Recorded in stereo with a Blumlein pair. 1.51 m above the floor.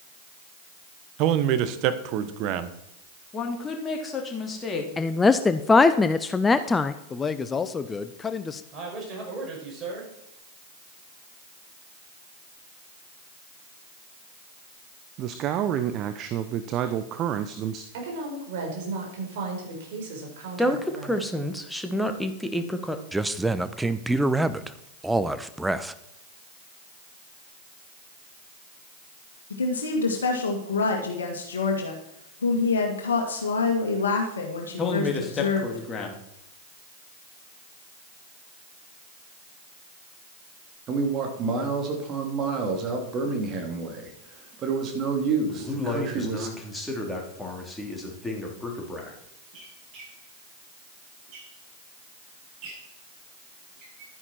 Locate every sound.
1.2 s a man speaking: 40° right, 1.2 m
3.3 s a woman speaking: 20° left, 3 m
5.0 s a woman speaking: 15° left, 0.5 m
7.1 s a man speaking: 20° left, 0.8 m
8.7 s a man speaking: 25° right, 6 m
15.2 s a man speaking: 35° right, 0.8 m
17.9 s a woman speaking: 55° right, 4.5 m
20.6 s a woman speaking: straight ahead, 1.3 m
23.1 s a man speaking: 5° right, 0.8 m
29.5 s a woman speaking: 70° left, 1.9 m
34.8 s a man speaking: 20° left, 3 m
40.9 s a man speaking: 30° right, 3 m
45.5 s a man speaking: 5° left, 3.5 m
49.5 s a squeak: 40° right, 8 m